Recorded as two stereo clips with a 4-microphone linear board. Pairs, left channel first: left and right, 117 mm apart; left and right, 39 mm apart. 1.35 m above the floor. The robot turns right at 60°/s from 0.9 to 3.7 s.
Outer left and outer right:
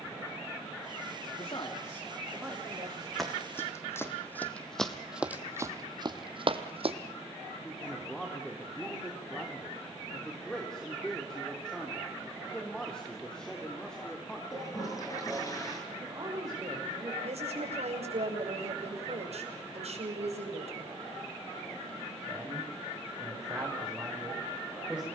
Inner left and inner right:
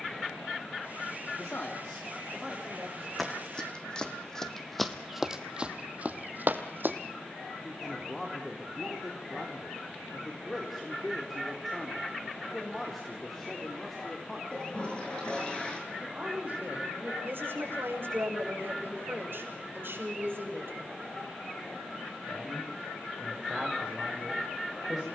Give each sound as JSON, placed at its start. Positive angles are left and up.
{"t": 1.4, "sound": "a man speaking", "azimuth_deg": 120, "distance_m": 3.5}
{"t": 3.2, "sound": "running footsteps", "side_deg": 0, "distance_m": 3.5}
{"t": 7.6, "sound": "a man speaking", "side_deg": 5, "distance_m": 3.5}
{"t": 14.5, "sound": "a toilet flushing", "side_deg": 30, "distance_m": 7.0}
{"t": 15.9, "sound": "a man speaking", "side_deg": -30, "distance_m": 5.0}
{"t": 17.2, "sound": "a woman speaking", "side_deg": -65, "distance_m": 6.0}
{"t": 22.3, "sound": "a man speaking", "side_deg": -10, "distance_m": 7.0}